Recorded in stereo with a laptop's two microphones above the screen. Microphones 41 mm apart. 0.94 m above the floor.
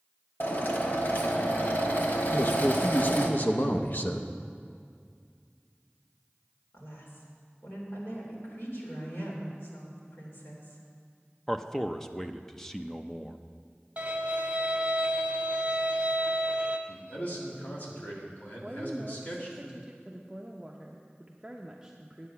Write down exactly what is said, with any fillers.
Yes, well, please leave us alone, he said. Arcturus waited to see no more. The Edison concentrating plant What has been sketched. substitute for the boiling water would very much improve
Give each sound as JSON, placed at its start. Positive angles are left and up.
{"t": 0.4, "sound": "a drill", "side_deg": 55, "distance_m": 1.3}
{"t": 2.3, "sound": "a man speaking", "side_deg": 45, "distance_m": 0.7}
{"t": 6.7, "sound": "a woman speaking", "side_deg": 80, "distance_m": 3.0}
{"t": 11.5, "sound": "a man speaking", "side_deg": 10, "distance_m": 0.5}
{"t": 14.0, "sound": "a violin", "side_deg": -30, "distance_m": 1.0}
{"t": 16.9, "sound": "a man speaking", "side_deg": 50, "distance_m": 2.0}
{"t": 18.6, "sound": "a woman speaking", "side_deg": -20, "distance_m": 0.5}